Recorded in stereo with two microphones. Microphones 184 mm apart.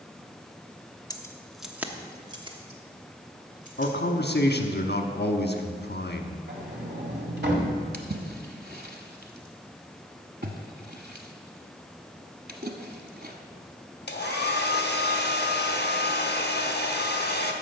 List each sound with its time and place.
1.1 s keys jangling: 20° left (ahead or behind), 0.7 m; by 3.9 s 45° right (ahead or behind), 1.9 m
3.8 s a man speaking: 65° left (ahead or behind), 1.1 m
6.5 s a sliding door: 70° right (ahead or behind), 1.7 m
7.9 s a splash: 60° right (ahead or behind), 1.1 m
14.1 s a hair dryer: 65° left (ahead or behind), 1.1 m